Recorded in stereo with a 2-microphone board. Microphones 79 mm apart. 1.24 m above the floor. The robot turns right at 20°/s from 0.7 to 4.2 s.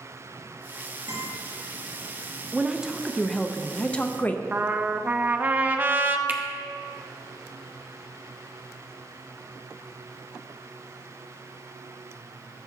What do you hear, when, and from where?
1.1 s a guitar: 15° right (ahead or behind), 3.5 m; by 1.4 s 20° right (ahead or behind), 3.5 m
2.5 s a woman speaking: 15° right, 0.6 m; by 4.4 s 20° left, 0.6 m
4.5 s a trumpet: 25° right (ahead or behind), 0.6 m
6.3 s a finger snap: 20° right (ahead or behind), 0.8 m